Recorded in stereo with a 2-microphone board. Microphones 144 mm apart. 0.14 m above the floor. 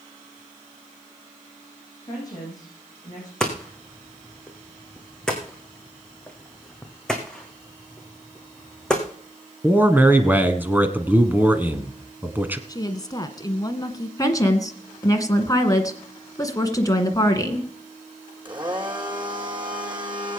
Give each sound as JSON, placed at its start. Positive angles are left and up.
{"t": 2.1, "sound": "a woman speaking", "side_deg": 25, "distance_m": 8.0}
{"t": 3.4, "sound": "hammering", "side_deg": 5, "distance_m": 2.5}
{"t": 9.6, "sound": "a man speaking", "side_deg": -15, "distance_m": 1.1}
{"t": 12.7, "sound": "a woman speaking", "side_deg": 25, "distance_m": 1.1}
{"t": 14.2, "sound": "a woman speaking", "side_deg": 25, "distance_m": 1.7}
{"t": 18.4, "sound": "a blender", "side_deg": -30, "distance_m": 4.0}